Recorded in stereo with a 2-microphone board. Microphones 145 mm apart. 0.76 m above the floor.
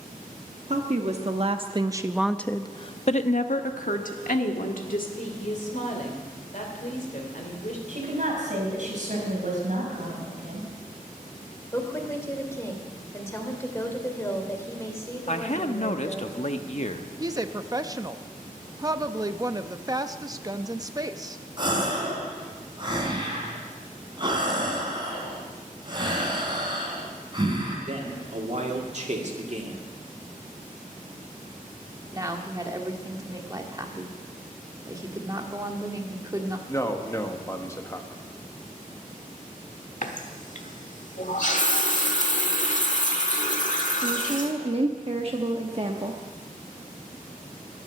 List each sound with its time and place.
0.7 s a woman speaking: 55° right (ahead or behind), 1.2 m; by 5.1 s 70° left (ahead or behind), 1.8 m
5.2 s a woman speaking: 60° left (ahead or behind), 3 m
7.9 s a woman speaking: 60° right (ahead or behind), 5 m
11.7 s a woman speaking: 20° left (ahead or behind), 2 m
15.3 s a man speaking: 50° left (ahead or behind), 0.8 m
17.2 s a woman speaking: 25° right (ahead or behind), 0.7 m
21.6 s a gasp: 30° right (ahead or behind), 3.5 m
27.9 s a man speaking: 55° right (ahead or behind), 2 m
32.1 s a woman speaking: 25° right (ahead or behind), 1.7 m
36.7 s a man speaking: 20° left (ahead or behind), 1.2 m
40.0 s a running tap: 60° left (ahead or behind), 1.4 m
44.0 s a woman speaking: 45° right (ahead or behind), 0.9 m